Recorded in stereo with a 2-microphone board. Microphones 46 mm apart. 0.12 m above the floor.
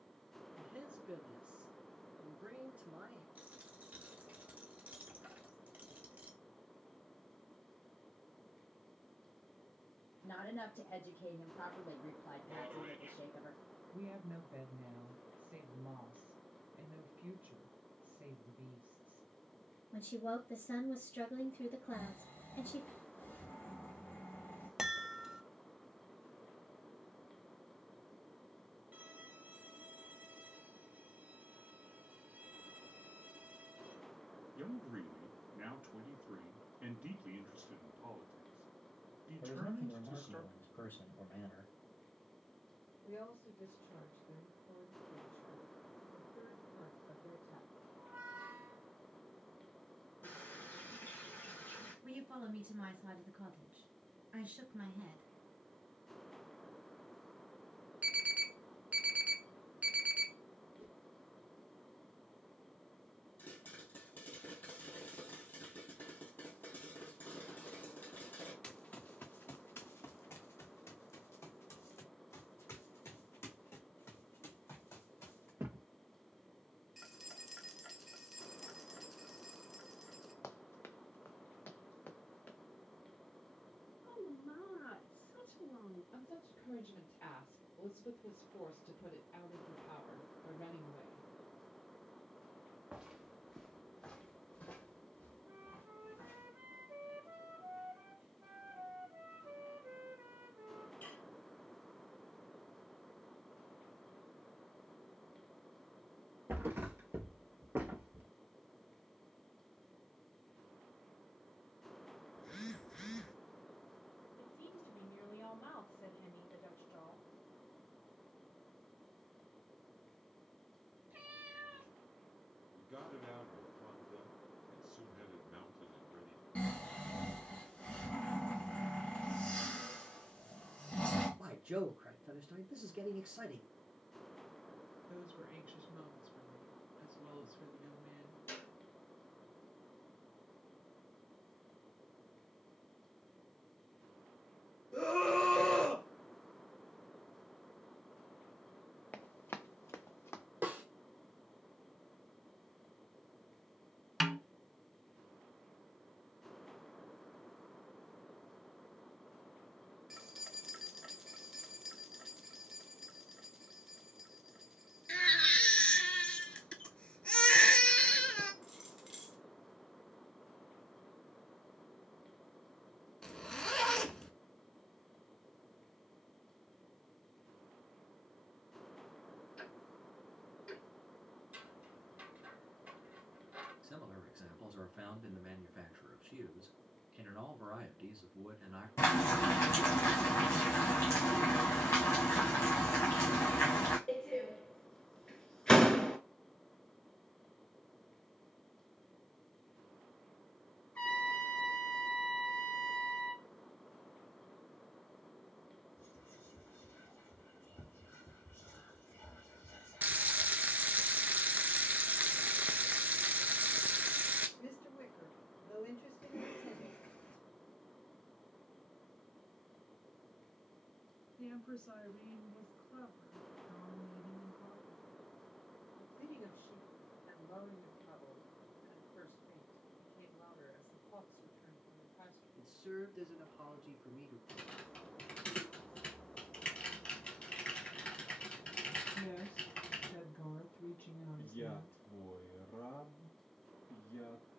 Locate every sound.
0.6 s a man speaking: 30° right (ahead or behind), 1.5 m
3.4 s a dropped coin: 40° right (ahead or behind), 1.1 m
10.2 s a woman speaking: 70° left (ahead or behind), 3 m
12.5 s a man speaking: 50° right (ahead or behind), 2.5 m
13.9 s a woman speaking: 40° right (ahead or behind), 1.8 m
19.9 s a woman speaking: 50° left (ahead or behind), 2 m
21.9 s snoring: 70° left (ahead or behind), 4 m
24.8 s a chime: 15° right (ahead or behind), 0.6 m
28.9 s a violin: 40° right (ahead or behind), 1.8 m
34.5 s a man speaking: 40° right (ahead or behind), 1.7 m
39.4 s a man speaking: 60° left (ahead or behind), 3.5 m
43.0 s a woman speaking: 55° left (ahead or behind), 3 m
48.0 s a squeak: 75° right (ahead or behind), 1.8 m
50.2 s a running tap: 55° left (ahead or behind), 3.5 m
52.0 s a woman speaking: 35° right (ahead or behind), 2.5 m
58.0 s an alarm: 35° right (ahead or behind), 0.9 m
60.8 s a whoosh: 50° right (ahead or behind), 1.6 m
63.4 s a pop: 50° left (ahead or behind), 2.5 m
68.6 s running footsteps: 25° left (ahead or behind), 0.6 m; by 75.5 s 75° left (ahead or behind), 3.5 m
75.6 s a thud: 85° right, 1.3 m
77.0 s keys jangling: centre (ahead or behind), 0.8 m
80.4 s running footsteps: 80° left, 0.6 m; by 82.6 s 45° left (ahead or behind), 1.5 m
84.0 s a woman speaking: 40° left (ahead or behind), 1.4 m
86.1 s a woman speaking: 55° left (ahead or behind), 2.5 m
92.9 s footsteps: 25° right (ahead or behind), 0.8 m; by 96.5 s 50° left (ahead or behind), 3 m
95.5 s a flute: 60° right (ahead or behind), 1.1 m
101.0 s dishes clattering: 50° left (ahead or behind), 2.5 m
106.5 s a thud: 60° right (ahead or behind), 1.1 m
112.4 s a phone buzzing: 10° left (ahead or behind), 0.5 m
114.4 s a woman speaking: 65° left (ahead or behind), 2.5 m
121.1 s a cat meowing: 50° right (ahead or behind), 2 m
122.8 s a man speaking: 15° right (ahead or behind), 1.4 m
126.5 s snoring: 30° left (ahead or behind), 1.8 m
131.4 s a man speaking: 30° right (ahead or behind), 1.7 m
135.1 s a woman speaking: 35° right (ahead or behind), 1.6 m
138.5 s a clap: 65° left (ahead or behind), 3 m
144.9 s a scream: 15° left (ahead or behind), 1.8 m
149.1 s running footsteps: 35° left (ahead or behind), 0.8 m; by 150.4 s 70° left (ahead or behind), 1.2 m
150.6 s a snare drum: 45° right (ahead or behind), 1.2 m
154.2 s a snare drum: centre (ahead or behind), 0.5 m
160.1 s keys jangling: 10° right (ahead or behind), 0.9 m
165.1 s a baby crying: 25° left (ahead or behind), 0.5 m
168.6 s keys jangling: 10° right (ahead or behind), 1.4 m
173.2 s a zipper: 15° left (ahead or behind), 0.7 m
179.6 s ticking: 25° left (ahead or behind), 2 m
181.5 s scissors: 40° right (ahead or behind), 1.8 m
183.8 s a man speaking: 25° right (ahead or behind), 1.6 m
189.0 s frying: 75° left (ahead or behind), 1.8 m
194.1 s a door slam: 20° left (ahead or behind), 1.1 m
200.9 s a trumpet: 35° left (ahead or behind), 2 m
206.0 s whispering: 55° left (ahead or behind), 2.5 m
210.0 s frying: 40° right (ahead or behind), 0.5 m
214.6 s a woman speaking: 65° left (ahead or behind), 3.5 m
216.2 s a cough: 30° left (ahead or behind), 2.5 m
221.4 s a woman speaking: 25° left (ahead or behind), 1.1 m
226.0 s a woman speaking: 65° left (ahead or behind), 4 m
232.6 s a man speaking: 15° right (ahead or behind), 1.2 m
234.5 s typing on a keyboard: 30° left (ahead or behind), 1.9 m
239.1 s a woman speaking: 40° left (ahead or behind), 2.5 m
241.4 s a man speaking: 65° left (ahead or behind), 3 m